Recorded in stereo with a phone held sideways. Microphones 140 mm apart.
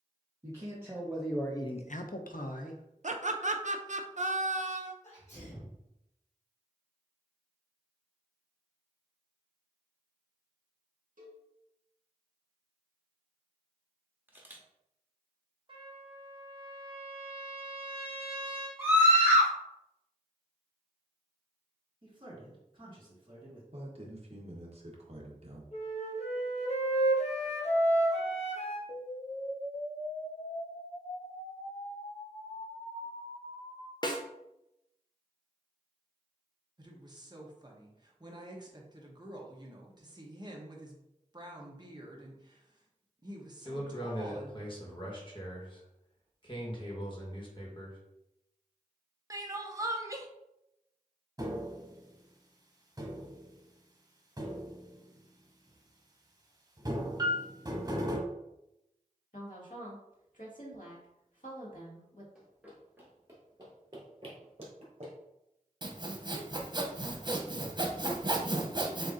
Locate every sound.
0.4 s a man speaking: 25° right (ahead or behind), 1.3 m; by 2.8 s 70° left (ahead or behind), 1.1 m
3.0 s laughter: 60° right (ahead or behind), 0.5 m
5.0 s a sneeze: 55° left (ahead or behind), 2.5 m
11.2 s a cowbell: 70° right (ahead or behind), 1.5 m
14.3 s a camera shutter: 15° right (ahead or behind), 0.8 m
15.7 s a trumpet: 40° right (ahead or behind), 0.9 m
18.8 s a scream: 15° right (ahead or behind), 0.8 m
22.0 s a man speaking: 35° right (ahead or behind), 1.7 m
23.7 s a man speaking: 45° right (ahead or behind), 1.1 m
25.7 s a flute: 55° left (ahead or behind), 0.9 m
28.9 s an explosion: 60° left (ahead or behind), 1.0 m
34.0 s a snare drum: 35° left (ahead or behind), 0.7 m
36.8 s a woman speaking: 30° right (ahead or behind), 0.9 m
43.6 s a man speaking: 35° left (ahead or behind), 1.4 m
49.3 s crying: 25° right (ahead or behind), 0.6 m
51.4 s tapping: 25° right (ahead or behind), 1.1 m
57.2 s a piano: 30° right (ahead or behind), 0.9 m
59.3 s a woman speaking: 70° left (ahead or behind), 1.7 m
62.4 s running footsteps: 5° right (ahead or behind), 1.6 m; by 65.1 s 50° right (ahead or behind), 2 m
65.8 s sawing: 30° right (ahead or behind), 0.7 m